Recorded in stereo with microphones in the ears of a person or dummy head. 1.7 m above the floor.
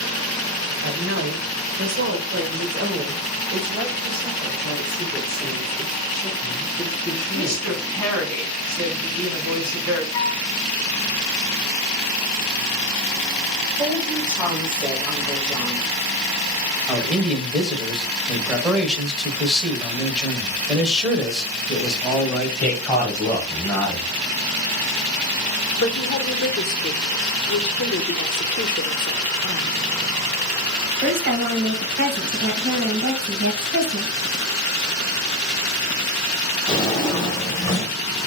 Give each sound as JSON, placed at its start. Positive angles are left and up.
{"t": 0.8, "sound": "a woman speaking", "side_deg": -65, "distance_m": 1.1}
{"t": 7.3, "sound": "a woman speaking", "side_deg": 5, "distance_m": 2.5}
{"t": 10.1, "sound": "a flute", "side_deg": 20, "distance_m": 0.5}
{"t": 13.8, "sound": "a woman speaking", "side_deg": -10, "distance_m": 2.0}
{"t": 16.9, "sound": "a man speaking", "side_deg": 0, "distance_m": 1.0}
{"t": 22.6, "sound": "a man speaking", "side_deg": 10, "distance_m": 1.7}
{"t": 25.8, "sound": "a woman speaking", "side_deg": 60, "distance_m": 0.6}
{"t": 31.0, "sound": "a woman speaking", "side_deg": -60, "distance_m": 1.6}
{"t": 36.7, "sound": "a drawer", "side_deg": 15, "distance_m": 1.7}